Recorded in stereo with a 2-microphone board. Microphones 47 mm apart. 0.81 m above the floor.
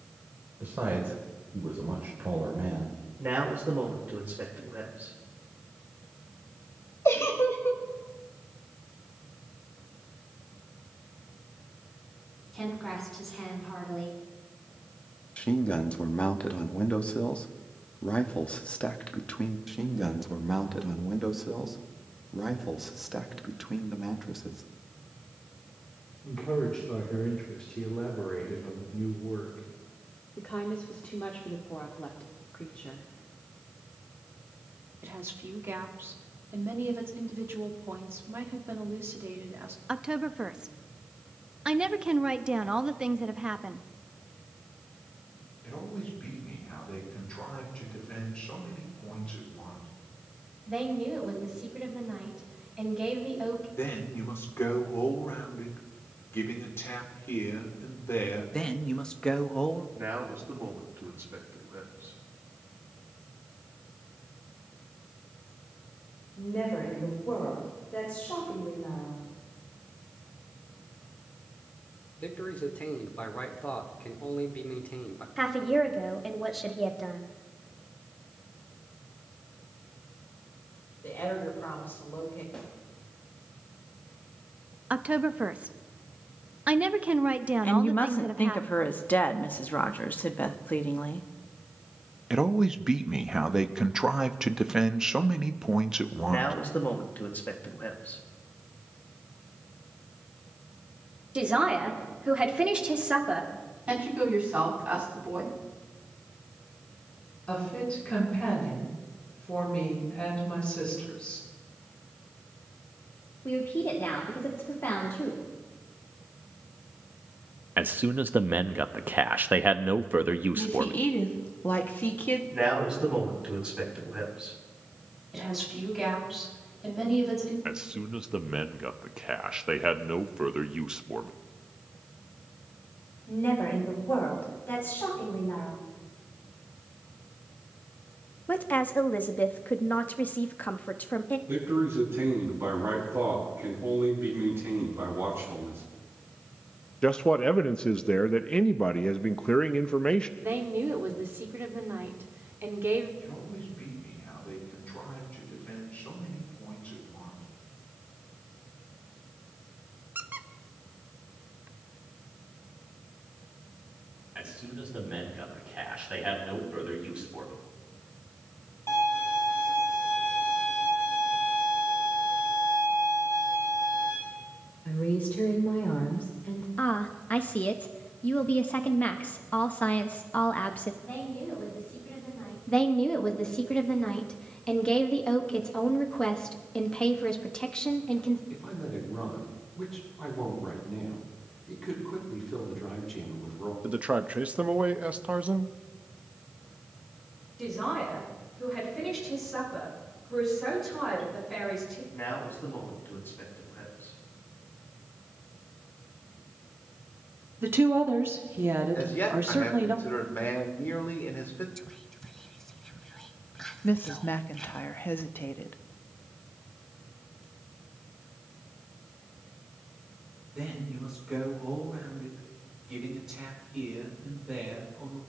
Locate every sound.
0.6 s a man speaking: 55° right (ahead or behind), 2.5 m
3.2 s a man speaking: 50° right (ahead or behind), 2.5 m
7.0 s a giggle: 80° left, 1.6 m
12.5 s a woman speaking: 5° left (ahead or behind), 6.5 m
15.4 s a man speaking: 25° left (ahead or behind), 1.2 m
19.7 s a man speaking: 5° right (ahead or behind), 1.4 m
26.2 s a man speaking: 15° left (ahead or behind), 2.5 m
30.4 s a woman speaking: 35° left (ahead or behind), 1.6 m
35.0 s a woman speaking: 65° right (ahead or behind), 1.9 m
39.9 s a woman speaking: 20° right (ahead or behind), 0.7 m
45.6 s a man speaking: 20° left (ahead or behind), 7.5 m
50.7 s a woman speaking: 10° right (ahead or behind), 4 m
53.8 s a man speaking: 65° left (ahead or behind), 2.5 m
58.5 s a man speaking: 15° left (ahead or behind), 1.0 m
59.9 s a man speaking: 70° right (ahead or behind), 4 m
66.4 s a woman speaking: 35° left (ahead or behind), 3.5 m
72.2 s a man speaking: 35° left (ahead or behind), 1.9 m
75.4 s a woman speaking: centre (ahead or behind), 1.9 m
81.0 s a woman speaking: 50° left (ahead or behind), 4 m
82.5 s a snare drum: 15° left (ahead or behind), 4 m
84.9 s a woman speaking: 35° right (ahead or behind), 0.6 m
87.7 s a woman speaking: 40° left (ahead or behind), 0.9 m
92.3 s a man speaking: 15° right (ahead or behind), 0.7 m
96.3 s a man speaking: 40° left (ahead or behind), 1.6 m
101.3 s a man speaking: 25° right (ahead or behind), 2 m
103.9 s a woman speaking: 35° right (ahead or behind), 6.5 m
107.5 s a woman speaking: 20° left (ahead or behind), 7.5 m
113.5 s a woman speaking: 65° left (ahead or behind), 2 m
117.8 s a man speaking: 45° right (ahead or behind), 0.6 m
120.5 s a woman speaking: 45° left (ahead or behind), 1.6 m
122.5 s a man speaking: 25° right (ahead or behind), 6.5 m
125.3 s a woman speaking: 5° right (ahead or behind), 5.5 m
127.7 s a man speaking: 20° right (ahead or behind), 0.7 m
133.3 s a woman speaking: 50° left (ahead or behind), 5.5 m
138.5 s a woman speaking: 40° left (ahead or behind), 0.9 m
141.5 s a man speaking: 60° right (ahead or behind), 6.5 m
147.0 s a man speaking: 20° left (ahead or behind), 0.5 m
150.4 s a woman speaking: 60° right (ahead or behind), 1.9 m
153.2 s a man speaking: 35° left (ahead or behind), 7 m
160.2 s a squeak: 45° right (ahead or behind), 0.6 m
164.3 s a man speaking: 30° right (ahead or behind), 6.5 m
168.9 s a violin: 80° left, 3.5 m
174.8 s a woman speaking: 45° left (ahead or behind), 2.5 m
176.8 s a woman speaking: 35° left (ahead or behind), 0.8 m
181.0 s a woman speaking: 35° left (ahead or behind), 7 m
182.7 s a woman speaking: 20° left (ahead or behind), 1.3 m
188.5 s a man speaking: 5° left (ahead or behind), 6.5 m
193.8 s a man speaking: 30° right (ahead or behind), 0.6 m
197.6 s a man speaking: centre (ahead or behind), 9 m
202.1 s a man speaking: 50° left (ahead or behind), 5.5 m
207.6 s a woman speaking: 60° right (ahead or behind), 1.6 m
208.9 s a man speaking: 50° left (ahead or behind), 2.0 m
211.8 s whispering: 10° left (ahead or behind), 0.8 m
213.8 s a woman speaking: 50° left (ahead or behind), 0.7 m
220.6 s a man speaking: 15° right (ahead or behind), 8.5 m